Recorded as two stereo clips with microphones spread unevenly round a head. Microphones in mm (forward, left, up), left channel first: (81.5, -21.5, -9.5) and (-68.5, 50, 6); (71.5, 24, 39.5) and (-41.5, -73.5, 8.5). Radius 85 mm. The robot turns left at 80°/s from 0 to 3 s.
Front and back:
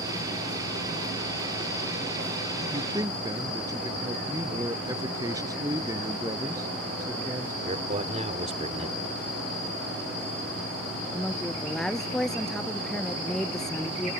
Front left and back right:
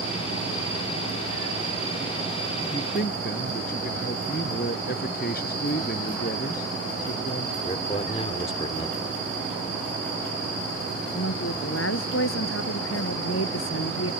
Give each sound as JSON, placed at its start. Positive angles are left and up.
{"t": 2.7, "sound": "a man speaking", "azimuth_deg": 105}
{"t": 7.6, "sound": "a man speaking", "azimuth_deg": 100}
{"t": 11.1, "sound": "a woman speaking", "azimuth_deg": 65}